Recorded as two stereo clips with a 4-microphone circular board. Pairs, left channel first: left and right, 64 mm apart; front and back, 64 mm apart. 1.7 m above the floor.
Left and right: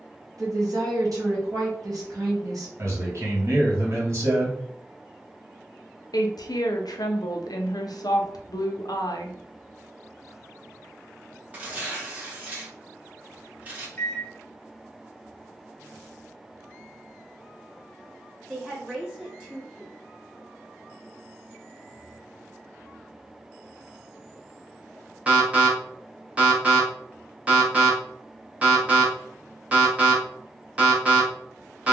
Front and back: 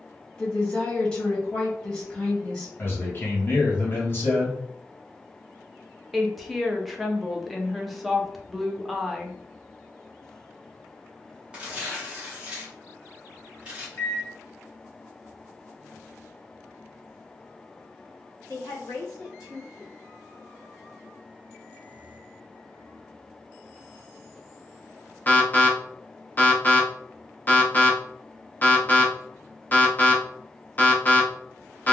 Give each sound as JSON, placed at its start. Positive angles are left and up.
{"t": 0.4, "sound": "a woman speaking", "azimuth_deg": -75, "distance_m": 1.4}
{"t": 2.8, "sound": "a man speaking", "azimuth_deg": -55, "distance_m": 1.2}
{"t": 6.1, "sound": "a woman speaking", "azimuth_deg": 90, "distance_m": 0.5}
{"t": 11.5, "sound": "tearing paper", "azimuth_deg": -130, "distance_m": 0.9}
{"t": 14.0, "sound": "a microwave", "azimuth_deg": 50, "distance_m": 0.8}
{"t": 18.5, "sound": "a woman speaking", "azimuth_deg": -10, "distance_m": 1.3}
{"t": 25.3, "sound": "an alarm", "azimuth_deg": -35, "distance_m": 0.8}